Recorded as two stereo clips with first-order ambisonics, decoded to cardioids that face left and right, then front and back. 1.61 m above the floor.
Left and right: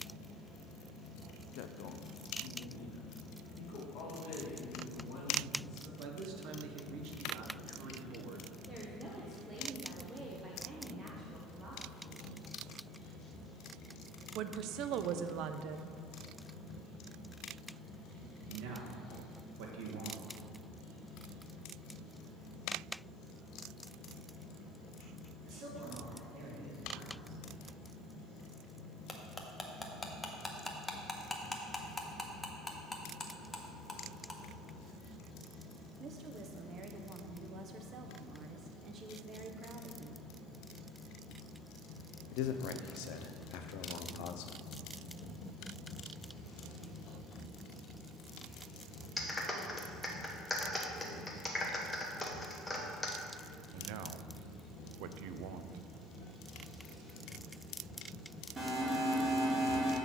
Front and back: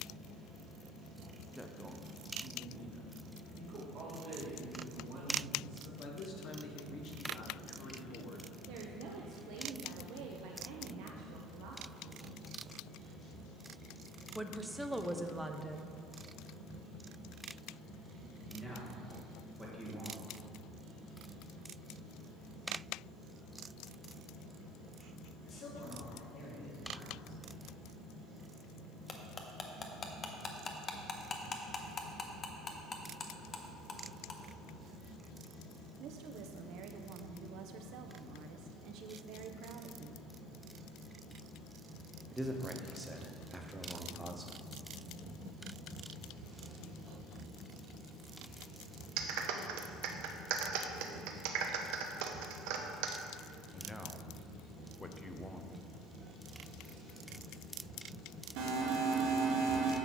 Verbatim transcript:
Kept going. Go all the way to one. By this time, they had reached the current board. There is no explaining that away by any natural philosophy. When Priscilla was in London. Now, what do you want? Mister Whistler married a woman who was herself an artist, and she was very proud of him. It isn't right, he said, after a long pause. Now, what do you want?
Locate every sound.
1.6 s a woman speaking: 80° left, 0.6 m; by 5.9 s 135° left, 3 m
6.0 s a man speaking: 50° right, 1.3 m
8.7 s a woman speaking: 170° right, 0.9 m
14.3 s a woman speaking: 95° right, 0.5 m
18.5 s a man speaking: 85° right, 1.2 m
25.4 s a man speaking: 55° right, 3.5 m
29.1 s cutlery clinking: 25° left, 0.7 m
36.0 s a woman speaking: 150° right, 0.8 m
42.3 s a man speaking: 95° left, 0.8 m
49.2 s a clap: 170° left, 0.9 m
53.7 s a man speaking: 80° right, 0.6 m
58.6 s an alarm: 170° right, 2 m